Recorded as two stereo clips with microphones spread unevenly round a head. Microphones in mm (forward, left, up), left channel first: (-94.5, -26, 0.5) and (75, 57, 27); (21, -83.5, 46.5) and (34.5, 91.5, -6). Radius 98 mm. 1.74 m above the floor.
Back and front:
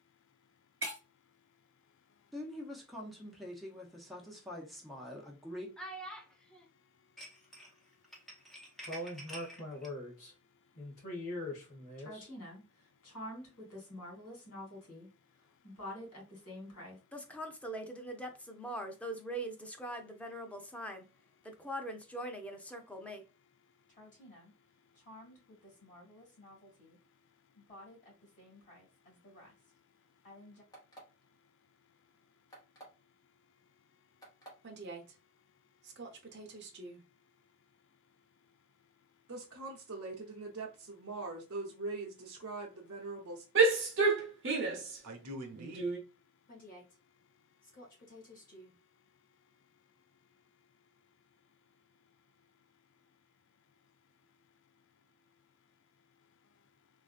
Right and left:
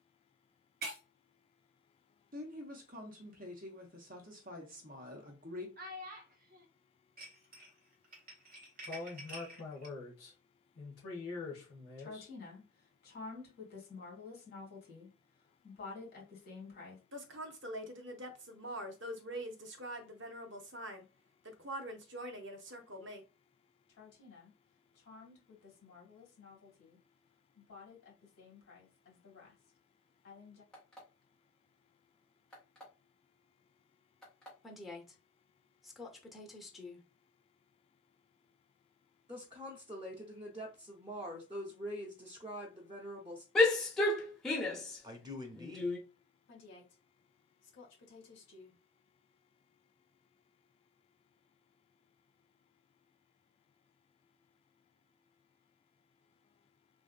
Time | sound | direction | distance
0.8 | breaking glass | 80° left | 1.3 m
2.3 | a woman speaking | 100° left | 0.7 m
5.8 | a child speaking | 110° left | 0.5 m
7.2 | dishes clattering | 105° left | 0.7 m
8.9 | a man speaking | 100° right | 1.3 m
12.0 | a woman speaking | 130° right | 2 m
17.1 | a woman speaking | 120° left | 0.6 m
23.9 | a woman speaking | 100° right | 2 m
30.7 | an alarm clock | 95° right | 1.1 m
34.6 | a woman speaking | 10° right | 0.8 m
39.3 | a woman speaking | 15° left | 0.8 m
43.5 | a shout | 10° right | 0.7 m
45.0 | a man speaking | 15° left | 0.8 m
46.5 | a woman speaking | 100° right | 1.4 m